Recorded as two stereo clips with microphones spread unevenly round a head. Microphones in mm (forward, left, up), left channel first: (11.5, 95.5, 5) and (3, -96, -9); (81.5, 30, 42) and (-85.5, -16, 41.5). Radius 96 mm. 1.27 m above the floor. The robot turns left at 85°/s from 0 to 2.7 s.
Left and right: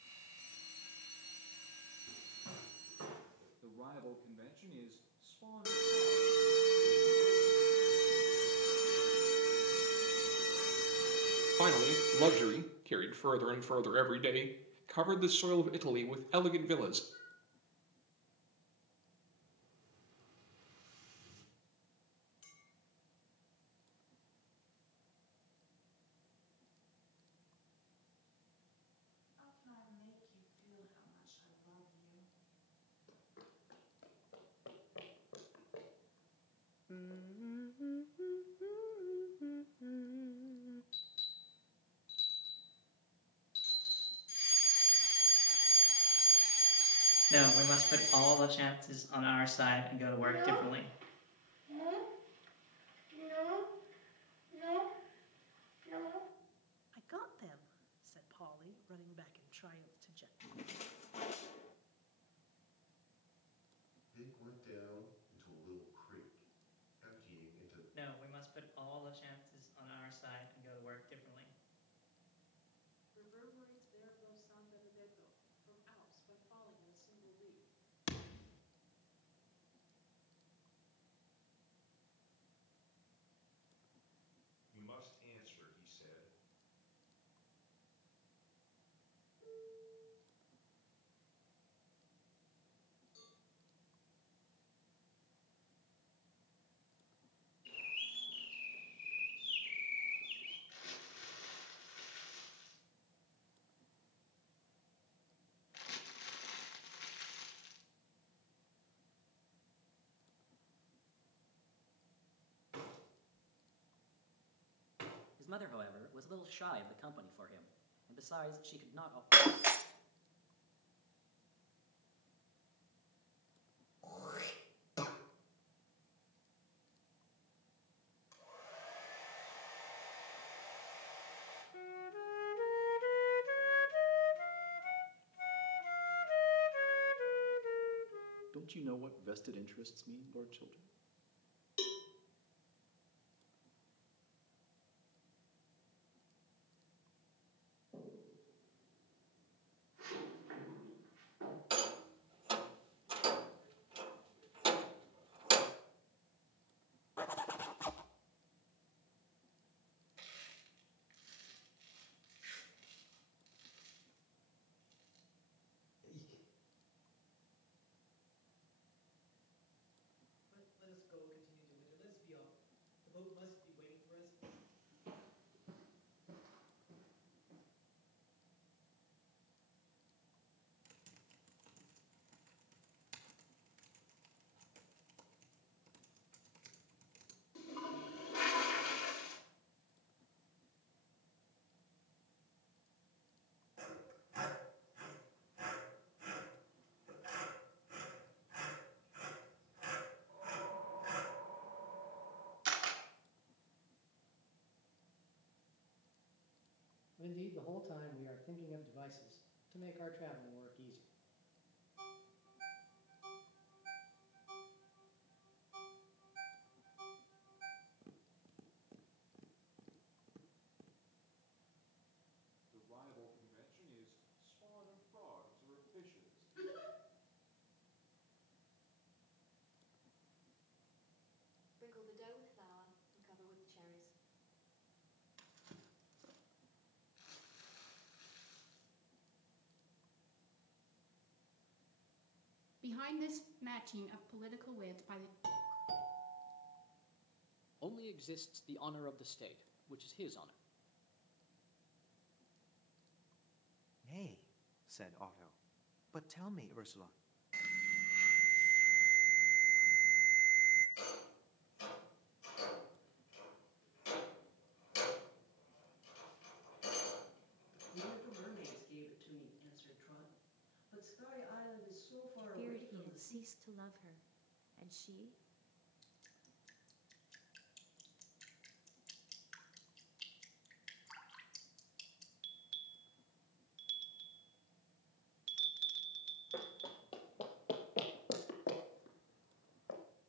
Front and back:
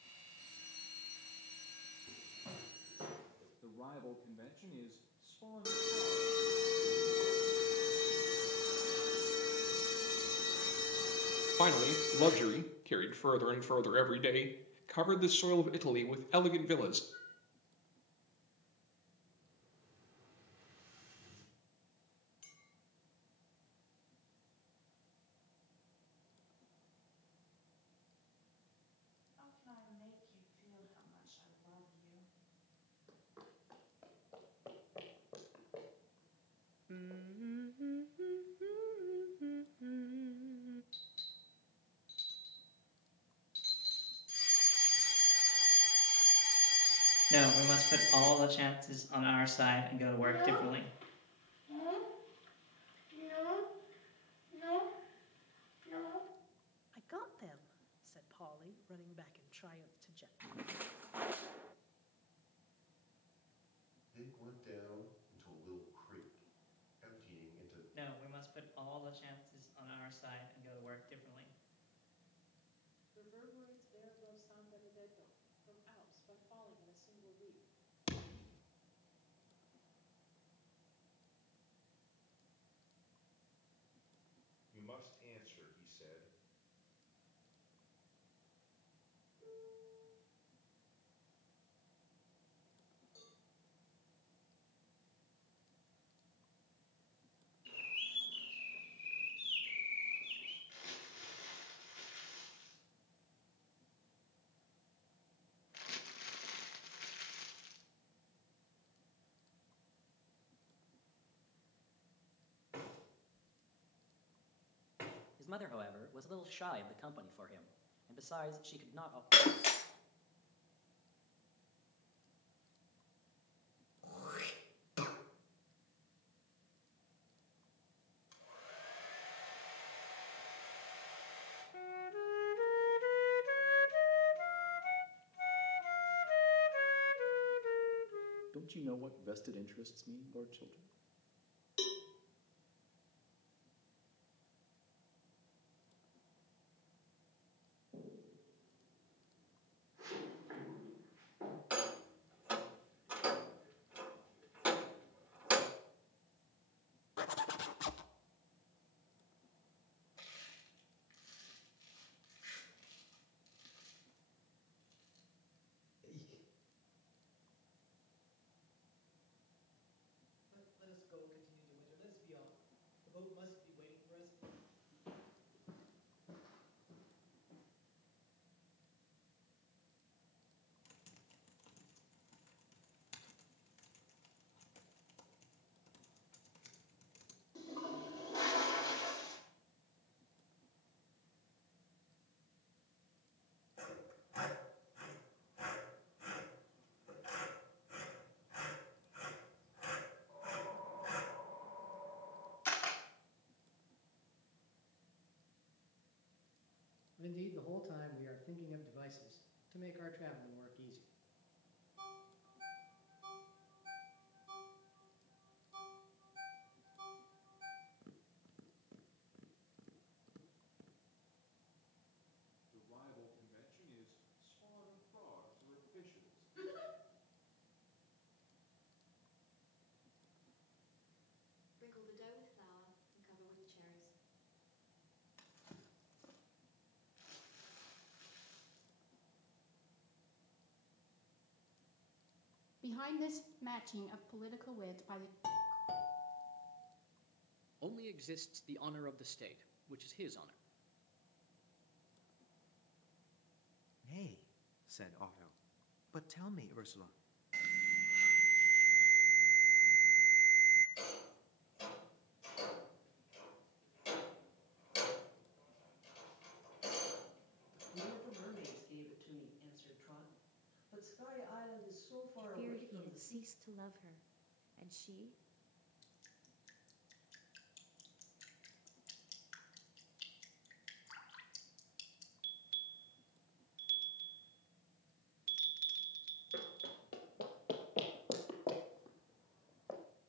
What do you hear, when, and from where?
0.4 s a bell: 120° left, 3.5 m; by 3.1 s 80° right, 3.5 m
2.1 s footsteps: 50° right, 5.5 m; by 3.5 s 90° right, 4.5 m
3.6 s a man speaking: 55° right, 1.5 m
5.7 s an alarm: 80° left, 2.5 m
11.6 s a man speaking: 35° right, 1.5 m
17.1 s a flute: 50° left, 4.5 m
19.1 s an explosion: 85° right, 4.5 m
22.4 s a clink: 55° left, 3 m
29.4 s a woman speaking: 65° left, 9 m
33.1 s running footsteps: 120° left, 1.9 m; by 37.2 s 75° left, 6 m
36.9 s singing: 165° left, 0.6 m
40.9 s a bell: 65° left, 9 m
44.3 s a fire alarm: 55° left, 9.5 m
47.3 s a man speaking: 55° left, 2.5 m
50.2 s a child speaking: 40° right, 2.5 m
56.9 s a woman speaking: 75° right, 1.0 m
60.4 s a splash: 120° left, 0.6 m
64.1 s a man speaking: 70° left, 8 m
67.9 s a man speaking: 55° left, 3 m
73.2 s a woman speaking: 70° left, 4 m
78.1 s a thud: 75° left, 1.4 m
84.7 s a man speaking: 90° left, 6.5 m
89.4 s a piano: 70° left, 4.5 m
93.2 s a cowbell: 90° left, 8 m
97.7 s a bird: 40° left, 6 m
100.7 s crumpling: 65° left, 7.5 m
105.7 s crumpling: 50° left, 1.6 m
112.7 s a door slam: 85° right, 5 m
115.4 s a man speaking: 75° right, 1.8 m
119.3 s breaking glass: 15° right, 0.8 m
124.0 s throat clearing: 20° left, 2 m
128.3 s a hair dryer: 10° left, 4.5 m
131.7 s a flute: 45° left, 0.8 m
138.5 s a man speaking: 90° right, 1.6 m
141.8 s a cowbell: 45° left, 2 m
147.9 s footsteps: straight behind, 1.4 m; by 151.6 s 85° right, 4.5 m
151.7 s a rattle: 95° right, 0.9 m
157.2 s a zipper: 5° left, 0.7 m
160.2 s crushing: 55° right, 3 m
166.0 s breathing: 70° left, 10 m
170.5 s a man speaking: 50° left, 5.5 m
174.4 s footsteps: 95° right, 1.4 m; by 177.6 s 45° right, 3.5 m
180.8 s typing on a keyboard: 40° right, 1.7 m
187.6 s a toilet flushing: 85° left, 2 m
193.8 s sawing: 45° right, 6 m
200.3 s a whoosh: 55° right, 6.5 m
202.7 s a camera shutter: 65° right, 2 m
207.2 s a man speaking: 30° left, 1.8 m
212.0 s a ringtone: 100° right, 1.4 m
218.0 s tapping: 150° right, 1.0 m
222.7 s a man speaking: 30° right, 2.5 m
226.6 s a giggle: 80° left, 9 m
231.8 s a woman speaking: 15° right, 3.5 m
235.4 s a drawer: 65° right, 1.7 m
237.2 s crumpling: 90° left, 6 m
242.8 s a woman speaking: 55° right, 1.6 m
245.4 s a doorbell: 65° right, 5.5 m
247.8 s a man speaking: 155° left, 0.6 m
254.0 s a man speaking: straight ahead, 0.7 m
257.5 s an alarm: 125° right, 1.7 m
261.0 s a rattle: 75° left, 7.5 m
267.7 s a woman speaking: 55° left, 9.5 m
272.4 s a woman speaking: 125° right, 0.6 m
276.0 s dripping: straight ahead, 2 m
282.4 s a bell: 125° right, 0.9 m
286.5 s running footsteps: 15° left, 1.9 m; by 290.0 s 90° left, 3.5 m